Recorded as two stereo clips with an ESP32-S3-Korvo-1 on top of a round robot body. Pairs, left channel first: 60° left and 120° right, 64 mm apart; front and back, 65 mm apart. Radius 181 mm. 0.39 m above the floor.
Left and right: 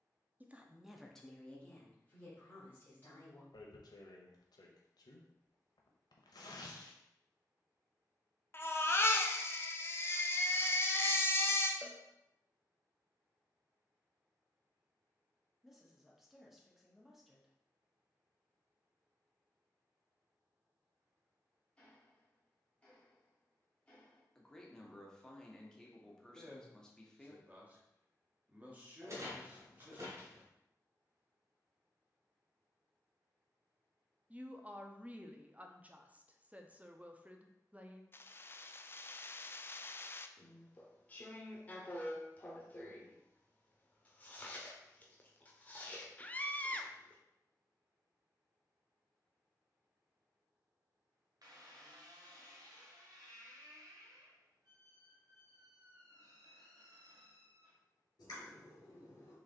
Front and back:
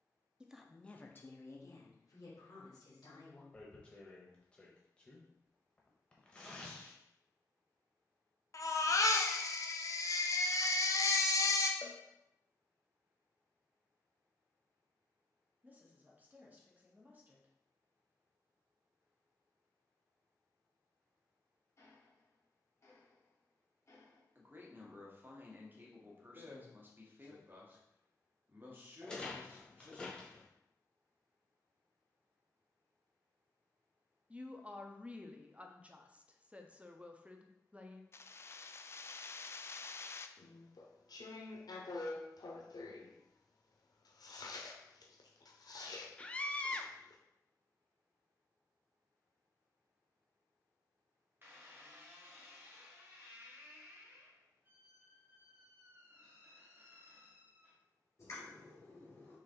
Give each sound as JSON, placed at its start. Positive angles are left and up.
{"t": 0.4, "sound": "a woman speaking", "azimuth_deg": -125, "distance_m": 0.9}
{"t": 3.5, "sound": "tearing paper", "azimuth_deg": 75, "distance_m": 0.7}
{"t": 8.5, "sound": "a baby crying", "azimuth_deg": 15, "distance_m": 0.8}
{"t": 11.8, "sound": "a cowbell", "azimuth_deg": -55, "distance_m": 0.6}
{"t": 15.6, "sound": "a woman speaking", "azimuth_deg": 155, "distance_m": 1.4}
{"t": 21.8, "sound": "ticking", "azimuth_deg": -5, "distance_m": 1.9}
{"t": 24.4, "sound": "a man speaking", "azimuth_deg": 135, "distance_m": 1.3}
{"t": 26.3, "sound": "a man speaking", "azimuth_deg": -165, "distance_m": 1.5}
{"t": 29.0, "sound": "a rattle", "azimuth_deg": -75, "distance_m": 1.2}
{"t": 34.3, "sound": "a woman speaking", "azimuth_deg": -145, "distance_m": 0.8}
{"t": 38.1, "sound": "keys jangling", "azimuth_deg": 25, "distance_m": 0.5}
{"t": 40.4, "sound": "chewing", "azimuth_deg": -5, "distance_m": 0.8}
{"t": 46.2, "sound": "a scream", "azimuth_deg": 40, "distance_m": 0.8}
{"t": 51.4, "sound": "a squeak", "azimuth_deg": -125, "distance_m": 1.5}
{"t": 58.2, "sound": "a pop", "azimuth_deg": 40, "distance_m": 2.5}